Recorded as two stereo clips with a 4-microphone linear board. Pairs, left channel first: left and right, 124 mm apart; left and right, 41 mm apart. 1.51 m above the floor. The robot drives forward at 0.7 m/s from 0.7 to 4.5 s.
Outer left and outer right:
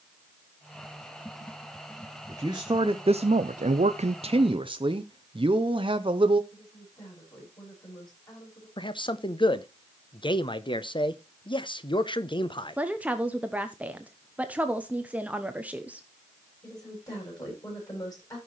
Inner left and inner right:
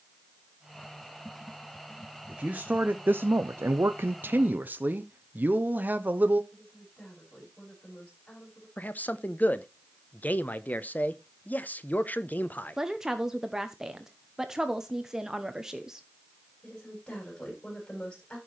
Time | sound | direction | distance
2.3 | a man speaking | 30° right (ahead or behind) | 1.1 m
6.5 | a woman speaking | 35° left (ahead or behind) | 9.5 m
8.8 | a man speaking | 40° left (ahead or behind) | 0.8 m
12.8 | a woman speaking | 10° right (ahead or behind) | 0.9 m
16.6 | a woman speaking | 30° left (ahead or behind) | 9.5 m